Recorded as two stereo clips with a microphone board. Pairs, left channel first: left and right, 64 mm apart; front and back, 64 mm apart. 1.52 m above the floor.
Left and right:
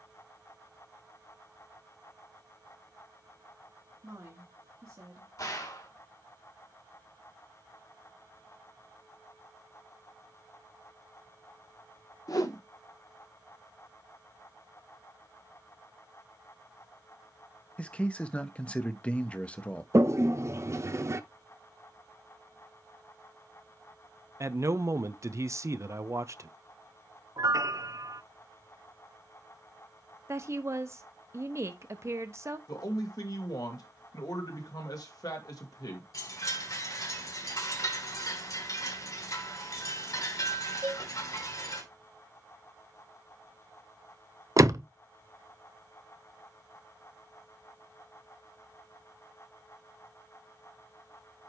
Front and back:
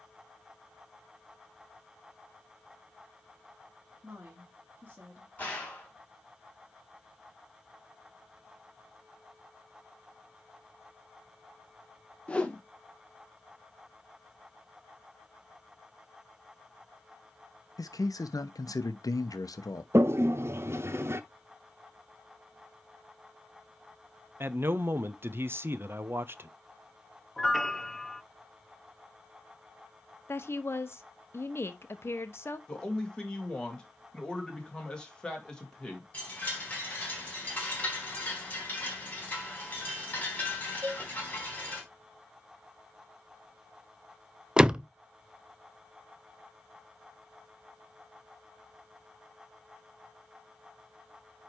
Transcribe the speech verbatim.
Mine, he said. His case is not considered dangerous at all. At no moment did he see that I watched him. That he was unique appeared so... The only thing you want in order to become as fat as a pig.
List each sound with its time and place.
4.0 s a woman speaking: 125° right, 2.5 m
5.4 s a gunshot: 65° left, 4 m
12.3 s a whoosh: 70° left, 1.1 m
17.8 s a man speaking: 20° left, 0.9 m
19.9 s a toilet flushing: 135° right, 0.6 m
24.4 s a man speaking: 130° right, 0.6 m
27.4 s a piano: 90° right, 0.5 m
30.3 s a woman speaking: 50° right, 0.9 m
32.7 s a man speaking: 75° left, 2.5 m
36.1 s a chime: 65° left, 3.5 m
40.8 s a cowbell: 135° right, 3 m
44.6 s a door slam: 105° right, 0.5 m